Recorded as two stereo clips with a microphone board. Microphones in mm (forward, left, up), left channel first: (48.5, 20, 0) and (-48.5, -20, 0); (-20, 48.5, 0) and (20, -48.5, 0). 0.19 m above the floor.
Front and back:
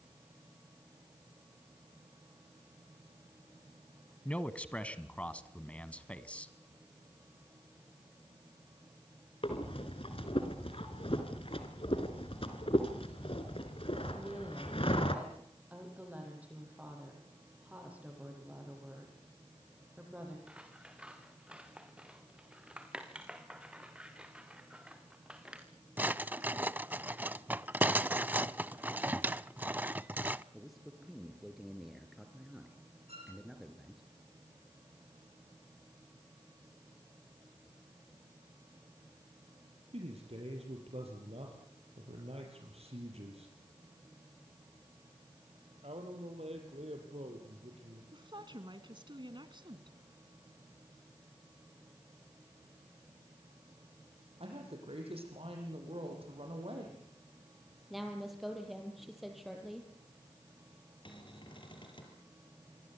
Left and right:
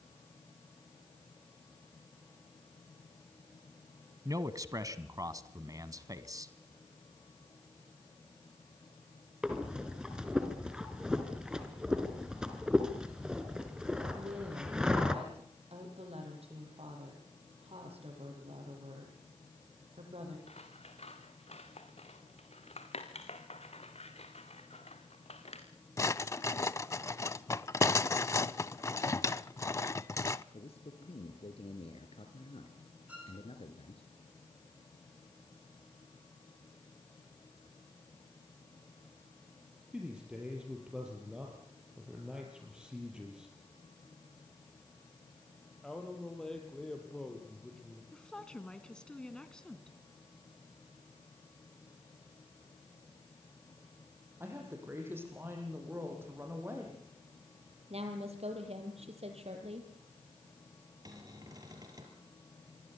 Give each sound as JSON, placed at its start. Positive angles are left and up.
{"t": 4.2, "sound": "a man speaking", "azimuth_deg": -45, "distance_m": 1.2}
{"t": 9.4, "sound": "breathing", "azimuth_deg": 15, "distance_m": 2.5}
{"t": 14.2, "sound": "a woman speaking", "azimuth_deg": -80, "distance_m": 9.5}
{"t": 20.5, "sound": "scissors", "azimuth_deg": 120, "distance_m": 2.5}
{"t": 26.0, "sound": "a drawer", "azimuth_deg": 145, "distance_m": 0.5}
{"t": 30.5, "sound": "a man speaking", "azimuth_deg": 115, "distance_m": 3.5}
{"t": 33.1, "sound": "a violin", "azimuth_deg": -145, "distance_m": 9.0}
{"t": 39.9, "sound": "a man speaking", "azimuth_deg": -150, "distance_m": 4.5}
{"t": 45.8, "sound": "a man speaking", "azimuth_deg": -160, "distance_m": 5.5}
{"t": 48.1, "sound": "a woman speaking", "azimuth_deg": -165, "distance_m": 2.0}
{"t": 54.4, "sound": "a woman speaking", "azimuth_deg": -135, "distance_m": 8.0}
{"t": 57.9, "sound": "a woman speaking", "azimuth_deg": -70, "distance_m": 5.0}
{"t": 61.0, "sound": "a cupboard door", "azimuth_deg": -15, "distance_m": 5.0}